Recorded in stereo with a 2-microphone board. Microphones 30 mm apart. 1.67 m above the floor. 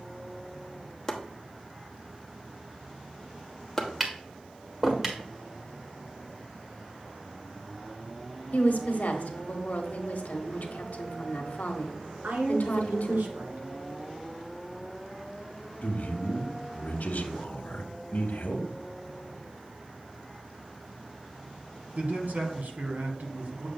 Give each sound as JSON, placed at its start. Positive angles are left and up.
{"t": 1.1, "sound": "chopping", "side_deg": 10, "distance_m": 1.2}
{"t": 4.0, "sound": "tapping", "side_deg": -10, "distance_m": 1.6}
{"t": 8.5, "sound": "a woman speaking", "side_deg": 70, "distance_m": 1.2}
{"t": 12.2, "sound": "a woman speaking", "side_deg": -90, "distance_m": 3.0}
{"t": 15.8, "sound": "a man speaking", "side_deg": 80, "distance_m": 1.0}
{"t": 21.9, "sound": "a man speaking", "side_deg": -75, "distance_m": 1.7}